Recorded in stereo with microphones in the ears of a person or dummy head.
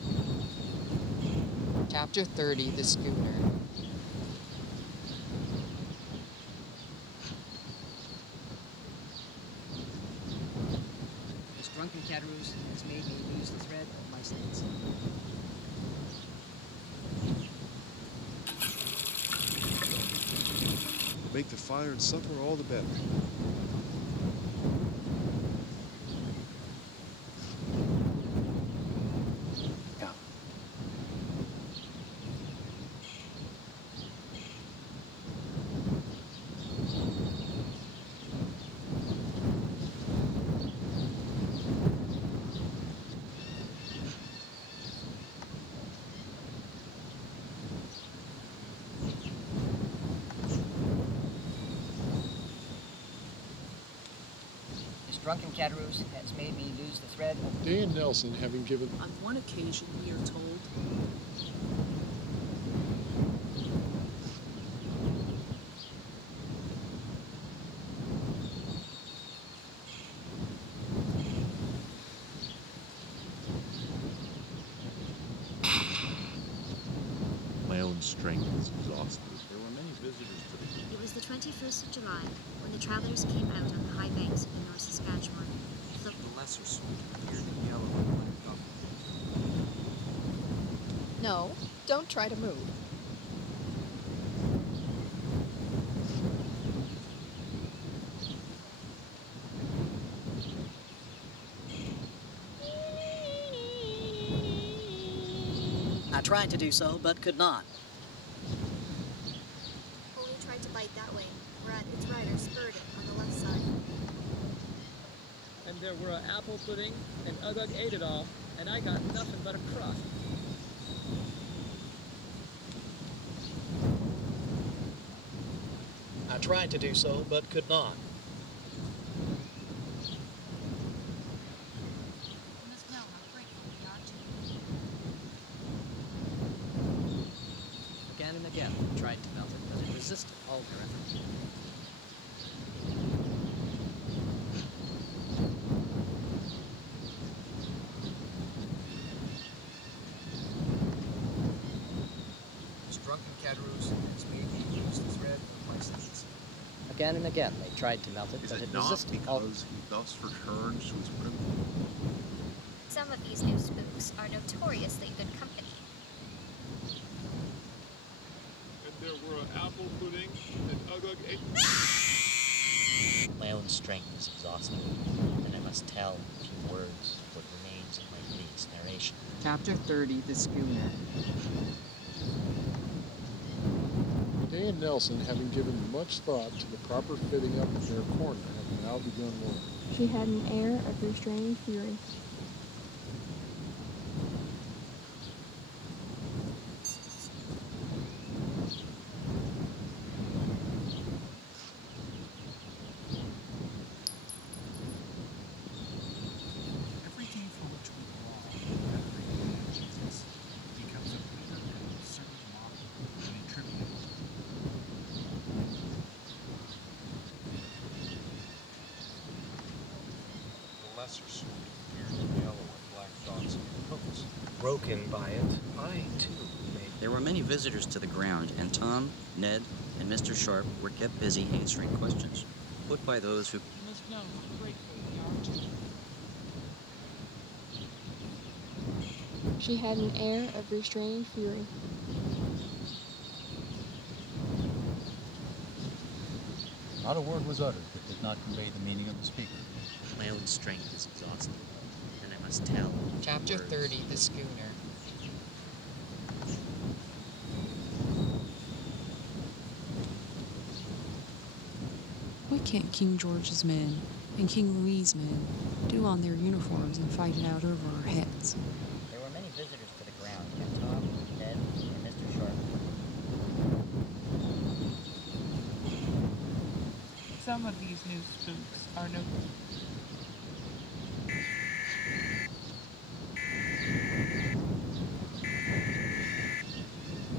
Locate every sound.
1.9 s a woman speaking: 20° left (ahead or behind)
11.6 s a man speaking: 55° left (ahead or behind)
18.5 s a running tap: 15° left (ahead or behind)
21.2 s a man speaking: 50° left (ahead or behind)
30.0 s a man speaking: 15° left (ahead or behind)
55.1 s a man speaking: 10° right (ahead or behind)
57.6 s a man speaking: 45° right (ahead or behind)
59.0 s a woman speaking: 75° right (ahead or behind)
75.6 s a gunshot: 5° right (ahead or behind)
77.7 s a man speaking: 40° right (ahead or behind)
79.5 s a man speaking: 65° left (ahead or behind)
80.9 s a woman speaking: 90° left
86.2 s a man speaking: 65° right (ahead or behind)
91.2 s a woman speaking: 30° left (ahead or behind)
102.6 s singing: 35° left (ahead or behind)
106.1 s a man speaking: 85° left
110.2 s a woman speaking: 65° right (ahead or behind)
115.7 s a man speaking: 30° left (ahead or behind)
126.3 s a man speaking: 50° right (ahead or behind)
132.6 s a woman speaking: 75° right (ahead or behind)
138.1 s a man speaking: 75° left (ahead or behind)
152.8 s a man speaking: 70° right (ahead or behind)
156.9 s a man speaking: 15° right (ahead or behind)
158.4 s a man speaking: 65° right (ahead or behind)
162.9 s a woman speaking: 65° left (ahead or behind)
168.8 s a man speaking: 55° left (ahead or behind)
171.5 s a scream: 70° left (ahead or behind)
173.4 s a man speaking: 35° right (ahead or behind)
179.4 s a woman speaking: 65° right (ahead or behind)
184.5 s a man speaking: 25° left (ahead or behind)
189.9 s a woman speaking: 15° left (ahead or behind)
196.8 s a squeak: 85° right
204.1 s a clink: 20° left (ahead or behind)
207.0 s a man speaking: 55° left (ahead or behind)
220.8 s a man speaking: 5° left (ahead or behind)
224.6 s a man speaking: 10° right (ahead or behind)
227.0 s a man speaking: 70° right (ahead or behind)
233.8 s a woman speaking: 35° left (ahead or behind)
239.6 s a woman speaking: 25° right (ahead or behind)
247.0 s a man speaking: 20° right (ahead or behind)
250.2 s a man speaking: 45° right (ahead or behind)
253.2 s a woman speaking: 40° right (ahead or behind)
262.5 s a woman speaking: 75° left (ahead or behind)
269.1 s a man speaking: 15° left (ahead or behind)
277.4 s a woman speaking: 15° left (ahead or behind)
281.3 s an alarm: 50° left (ahead or behind)